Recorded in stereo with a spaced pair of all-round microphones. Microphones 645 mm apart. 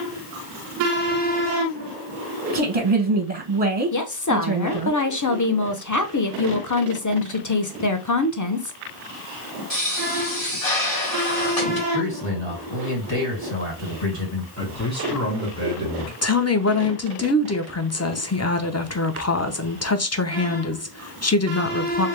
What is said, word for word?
Can't get rid of me that way. Yes, sire, but I shall be most happy if you will condescend to taste their contents. Curiously enough, only a day or so after the bridge had been... I placed her on the bed and... Tell me what I am to do, dear princess, he added after a pause, and touched her hand as she did not reply.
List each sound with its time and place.
2.5 s a woman speaking: 40° right (ahead or behind), 0.9 m
3.9 s a woman speaking: 30° left (ahead or behind), 0.7 m
9.7 s a pop: 65° left (ahead or behind), 2.5 m
11.9 s a man speaking: 40° left (ahead or behind), 2.5 m
14.6 s a man speaking: 25° left (ahead or behind), 1.5 m
16.2 s a woman speaking: 25° left (ahead or behind), 0.6 m